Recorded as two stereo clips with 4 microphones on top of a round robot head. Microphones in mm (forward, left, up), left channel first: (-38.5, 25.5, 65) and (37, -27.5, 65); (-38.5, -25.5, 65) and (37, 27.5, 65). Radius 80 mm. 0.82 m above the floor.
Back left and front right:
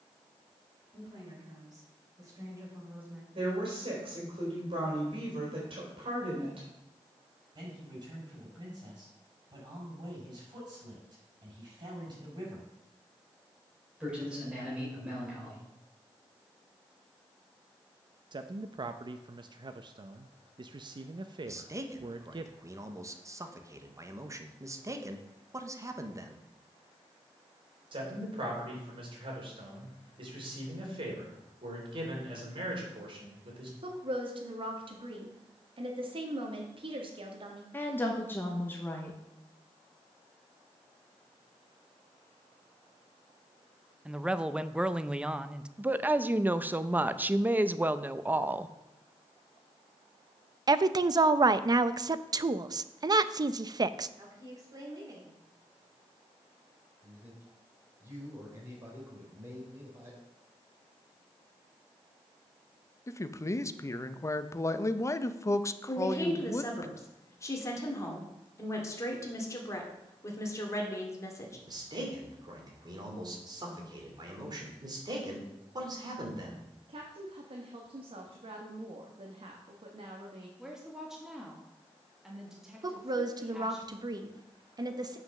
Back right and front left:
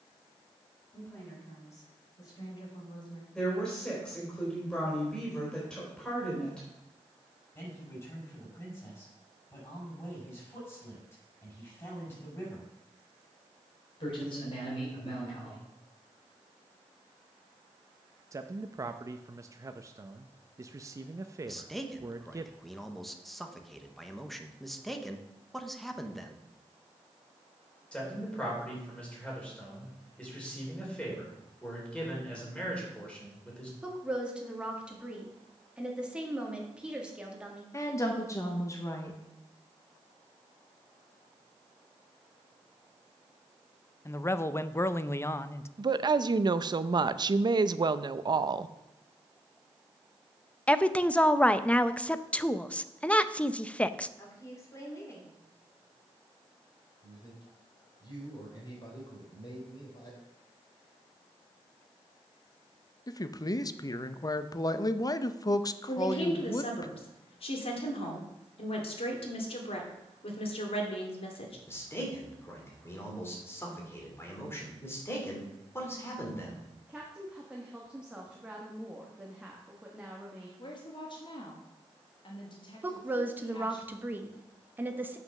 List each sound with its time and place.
0.9 s a woman speaking: 80° right, 5.5 m; by 3.2 s 110° right, 2.5 m
3.4 s a woman speaking: 65° right, 4 m
7.5 s a man speaking: 80° right, 6 m
14.0 s a man speaking: 115° right, 4.5 m
18.3 s a man speaking: 15° right, 0.5 m
21.5 s a man speaking: 60° right, 1.1 m
27.9 s a man speaking: 70° right, 3.5 m
33.8 s a woman speaking: 45° right, 2 m
37.7 s a woman speaking: 165° right, 1.1 m
44.0 s a man speaking: 110° right, 0.5 m
45.8 s a woman speaking: 30° left, 0.5 m
50.7 s a woman speaking: 70° right, 0.5 m
54.2 s a woman speaking: 85° right, 3 m
57.0 s a man speaking: 100° right, 4 m
63.1 s a man speaking: 170° right, 0.6 m
65.9 s a woman speaking: 155° right, 2 m
71.7 s a man speaking: 80° right, 2.5 m
76.9 s a woman speaking: 45° right, 1.3 m
80.6 s a woman speaking: 120° right, 1.5 m
82.8 s a woman speaking: 25° right, 1.0 m